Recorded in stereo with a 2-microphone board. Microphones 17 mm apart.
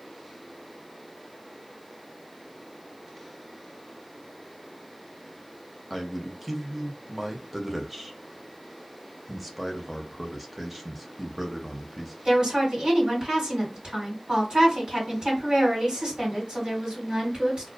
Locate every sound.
5.9 s a man speaking: 5° right (ahead or behind), 0.6 m
12.2 s a woman speaking: 50° right (ahead or behind), 1.6 m